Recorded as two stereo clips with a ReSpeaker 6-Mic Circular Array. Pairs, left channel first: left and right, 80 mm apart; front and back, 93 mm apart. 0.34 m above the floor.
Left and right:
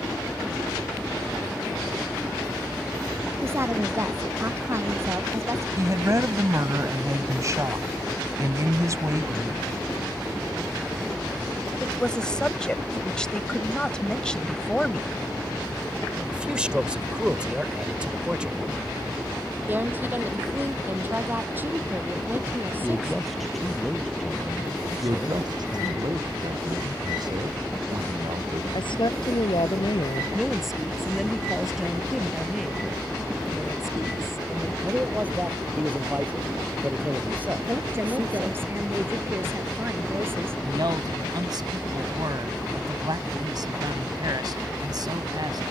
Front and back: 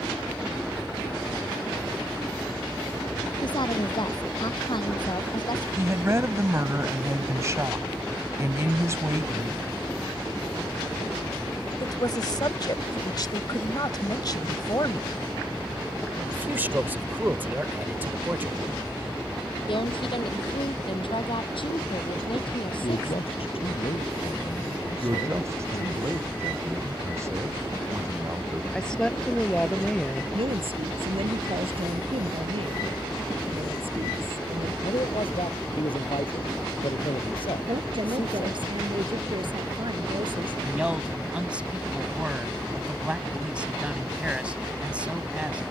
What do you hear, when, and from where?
3.4 s a woman speaking: 35° right
5.8 s a woman speaking: 130° right
11.8 s a woman speaking: 15° left
16.3 s a man speaking: 150° right
19.7 s a woman speaking: 25° right
22.8 s a man speaking: straight ahead
25.0 s a man speaking: 120° right
28.7 s a woman speaking: 80° left
30.3 s a woman speaking: 175° right
34.8 s a man speaking: 20° right
37.7 s a woman speaking: 150° right
40.6 s a man speaking: 105° right